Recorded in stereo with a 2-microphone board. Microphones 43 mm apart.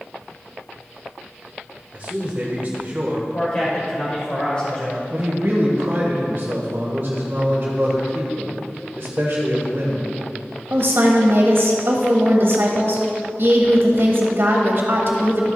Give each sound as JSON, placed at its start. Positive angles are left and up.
{"t": 1.9, "sound": "a man speaking", "side_deg": -35, "distance_m": 1.3}
{"t": 3.3, "sound": "a man speaking", "side_deg": 25, "distance_m": 1.7}
{"t": 5.1, "sound": "a man speaking", "side_deg": -45, "distance_m": 1.4}
{"t": 10.7, "sound": "a woman speaking", "side_deg": -60, "distance_m": 1.6}